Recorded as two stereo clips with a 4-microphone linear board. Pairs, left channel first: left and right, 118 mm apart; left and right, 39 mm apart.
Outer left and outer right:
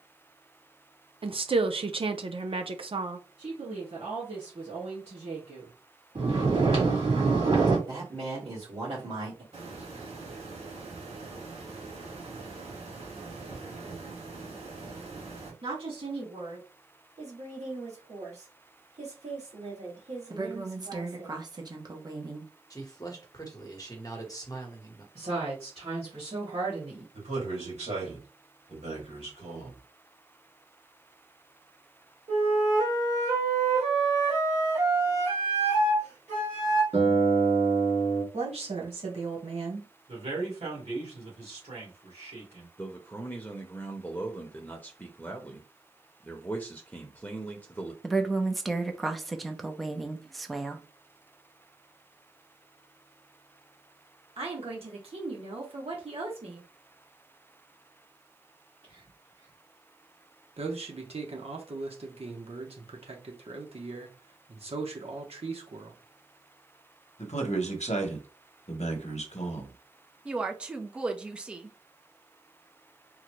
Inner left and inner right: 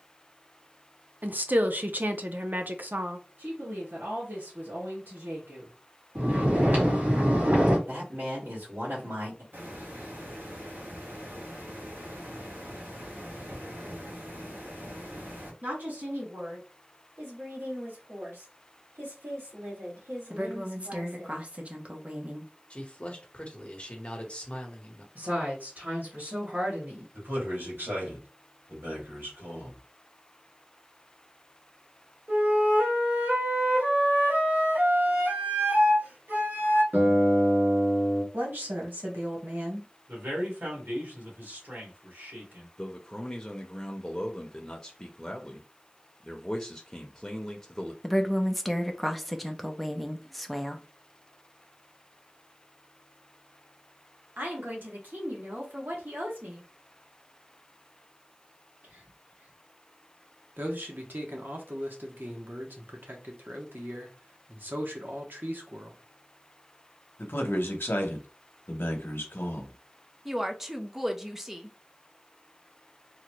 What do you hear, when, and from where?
1.2 s a woman speaking: 55° right (ahead or behind), 0.5 m
3.4 s a woman speaking: 75° right (ahead or behind), 2 m
6.2 s snoring: 55° right (ahead or behind), 1.9 m
7.9 s a man speaking: 80° right, 2 m
9.5 s a hiss: 75° right (ahead or behind), 2 m
15.6 s a woman speaking: 60° right (ahead or behind), 2.5 m
17.2 s a woman speaking: 85° right, 1.6 m
20.3 s a woman speaking: 35° right (ahead or behind), 0.8 m
22.7 s a man speaking: 35° left (ahead or behind), 1.0 m
25.1 s a woman speaking: 60° right (ahead or behind), 2 m
27.1 s a man speaking: 85° right, 2.5 m
32.3 s a flute: 85° right, 1.6 m
36.9 s a guitar: 65° right (ahead or behind), 2.5 m
38.3 s a woman speaking: 70° right (ahead or behind), 1.6 m
40.1 s a man speaking: 70° right (ahead or behind), 2 m
42.8 s a man speaking: 15° left (ahead or behind), 0.6 m
48.0 s a woman speaking: centre (ahead or behind), 0.5 m
54.4 s a woman speaking: 60° right (ahead or behind), 1.1 m
58.8 s whispering: 70° right (ahead or behind), 1.9 m
60.6 s a man speaking: 65° right (ahead or behind), 0.9 m
67.2 s a man speaking: 85° left, 0.8 m
70.2 s a woman speaking: 10° right (ahead or behind), 0.5 m